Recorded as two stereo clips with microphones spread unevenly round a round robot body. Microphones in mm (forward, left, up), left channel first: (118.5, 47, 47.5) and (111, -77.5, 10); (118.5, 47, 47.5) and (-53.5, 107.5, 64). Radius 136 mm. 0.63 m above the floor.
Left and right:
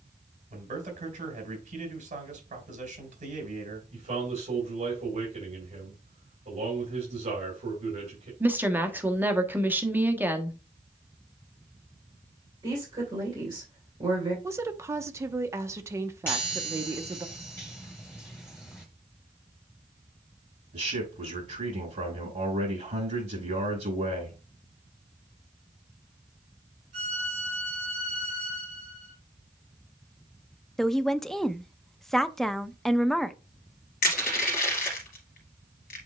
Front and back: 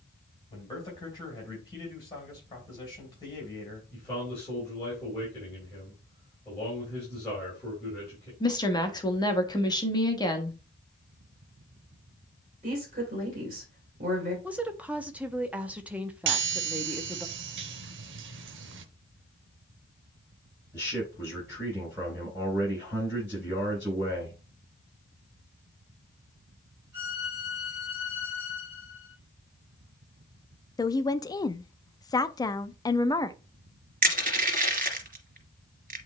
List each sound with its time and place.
0.5 s a man speaking: 90° right, 3.5 m
3.9 s a man speaking: 100° right, 4 m
8.4 s a woman speaking: 60° right, 1.2 m
12.6 s a woman speaking: 140° right, 2.5 m
14.4 s a woman speaking: 115° right, 0.6 m
16.3 s a chime: 160° left, 0.6 m
20.7 s a man speaking: 120° right, 4.5 m
26.9 s a violin: 115° right, 4.5 m
30.8 s a woman speaking: 35° right, 0.5 m
34.0 s crushing: 120° left, 2 m